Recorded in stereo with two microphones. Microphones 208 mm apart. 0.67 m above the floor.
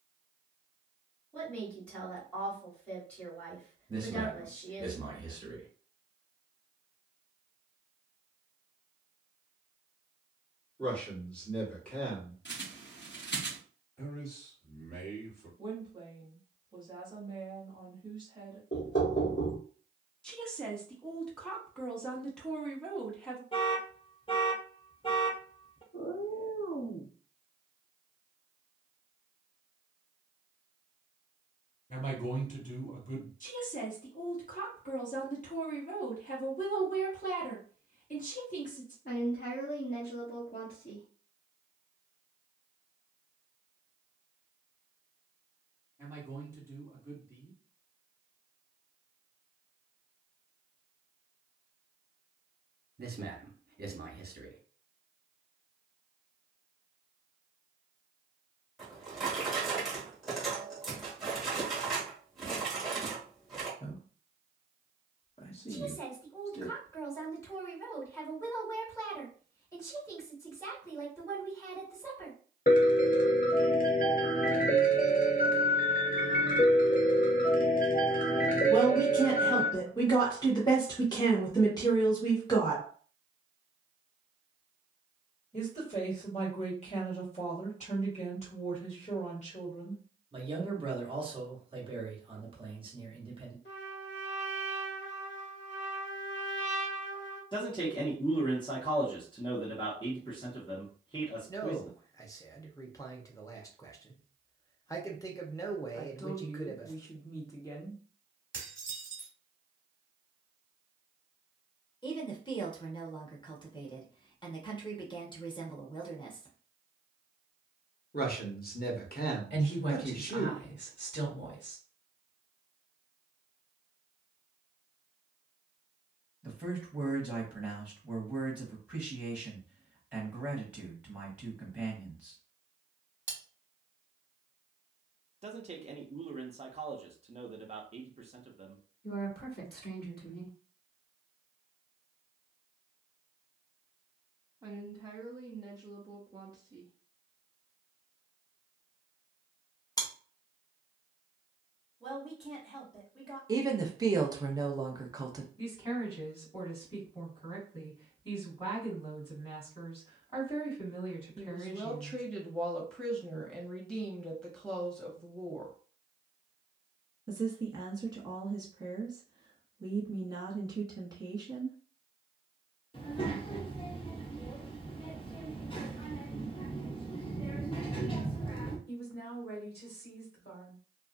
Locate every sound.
1.3 s a woman speaking: 5° left (ahead or behind), 1.9 m
3.9 s a man speaking: 20° right (ahead or behind), 1.1 m
10.8 s a man speaking: 5° left (ahead or behind), 1.4 m
12.4 s a bird: 60° left (ahead or behind), 0.8 m
14.0 s a man speaking: centre (ahead or behind), 1.8 m
15.6 s a woman speaking: 20° right (ahead or behind), 1.1 m
18.7 s knocking: 65° left (ahead or behind), 0.7 m
20.2 s a woman speaking: 5° left (ahead or behind), 0.7 m
23.5 s an alarm: 25° left (ahead or behind), 0.5 m
25.9 s a cat meowing: 85° left, 1.1 m
31.9 s a man speaking: 35° left (ahead or behind), 1.3 m
33.4 s a woman speaking: 40° left (ahead or behind), 1.2 m
39.0 s a woman speaking: 50° left (ahead or behind), 0.8 m
46.0 s a man speaking: 15° right (ahead or behind), 1.5 m
53.0 s a man speaking: 50° right (ahead or behind), 0.9 m
58.8 s a drawer: centre (ahead or behind), 1.5 m
63.8 s a man speaking: 30° left (ahead or behind), 1.1 m
65.7 s a woman speaking: 15° left (ahead or behind), 1.9 m
72.7 s a piano: 45° left (ahead or behind), 0.7 m
78.7 s a woman speaking: 20° left (ahead or behind), 1.0 m
85.5 s a woman speaking: 35° left (ahead or behind), 1.8 m
90.3 s a man speaking: 25° right (ahead or behind), 1.1 m
93.7 s a trumpet: 65° left (ahead or behind), 0.9 m
97.5 s a man speaking: 25° left (ahead or behind), 0.9 m
101.5 s a man speaking: 15° left (ahead or behind), 0.6 m
105.9 s a woman speaking: 15° left (ahead or behind), 0.8 m
108.5 s dishes clattering: 75° right (ahead or behind), 1.0 m
112.0 s a woman speaking: 25° left (ahead or behind), 0.8 m
118.1 s a man speaking: 50° left (ahead or behind), 0.8 m
119.5 s a woman speaking: 60° left (ahead or behind), 2 m
126.4 s a man speaking: 5° right (ahead or behind), 0.9 m
133.3 s cutlery clinking: 10° right (ahead or behind), 1.0 m
135.4 s a man speaking: 30° right (ahead or behind), 0.6 m
139.0 s a woman speaking: 50° left (ahead or behind), 1.2 m
144.6 s a woman speaking: 20° right (ahead or behind), 0.6 m
150.0 s chewing: 20° left (ahead or behind), 0.6 m
152.0 s a woman speaking: centre (ahead or behind), 1.5 m
153.5 s a woman speaking: 20° right (ahead or behind), 0.6 m
155.6 s a woman speaking: 25° left (ahead or behind), 1.9 m
161.4 s a woman speaking: 5° left (ahead or behind), 0.9 m
167.3 s a woman speaking: 20° right (ahead or behind), 1.0 m
172.9 s a child speaking: 25° left (ahead or behind), 0.8 m
178.9 s a woman speaking: 55° left (ahead or behind), 1.2 m